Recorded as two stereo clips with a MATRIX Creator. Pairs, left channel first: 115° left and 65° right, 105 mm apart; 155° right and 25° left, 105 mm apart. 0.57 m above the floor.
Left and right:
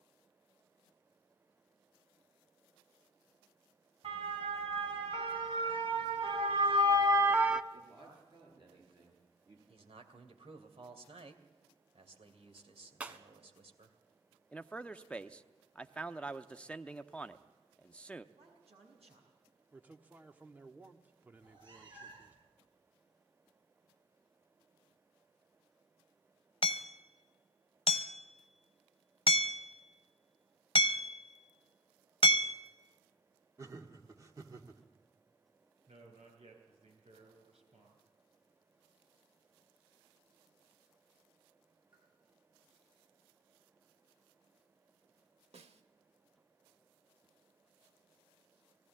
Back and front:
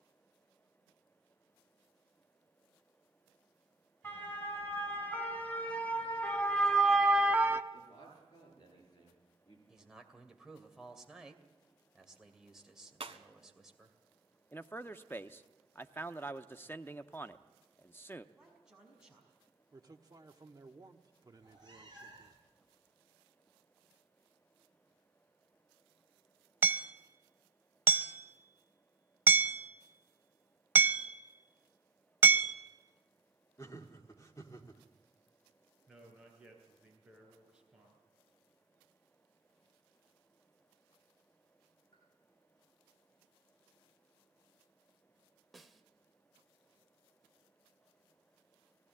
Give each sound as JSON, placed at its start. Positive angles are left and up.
{"t": 4.0, "sound": "a siren", "azimuth_deg": -90, "distance_m": 4.0}
{"t": 7.7, "sound": "a man speaking", "azimuth_deg": -110, "distance_m": 9.0}
{"t": 9.7, "sound": "a man speaking", "azimuth_deg": -60, "distance_m": 2.5}
{"t": 13.0, "sound": "breaking glass", "azimuth_deg": 10, "distance_m": 1.1}
{"t": 14.5, "sound": "a man speaking", "azimuth_deg": 170, "distance_m": 0.6}
{"t": 18.4, "sound": "a man speaking", "azimuth_deg": -60, "distance_m": 6.0}
{"t": 19.7, "sound": "a man speaking", "azimuth_deg": 0, "distance_m": 1.1}
{"t": 21.4, "sound": "a cat meowing", "azimuth_deg": -25, "distance_m": 4.5}
{"t": 26.6, "sound": "hammering", "azimuth_deg": 90, "distance_m": 0.7}
{"t": 33.6, "sound": "laughter", "azimuth_deg": -110, "distance_m": 1.7}
{"t": 35.9, "sound": "a man speaking", "azimuth_deg": -60, "distance_m": 6.5}
{"t": 41.9, "sound": "a pop", "azimuth_deg": -115, "distance_m": 7.5}
{"t": 45.5, "sound": "a snare drum", "azimuth_deg": -70, "distance_m": 0.9}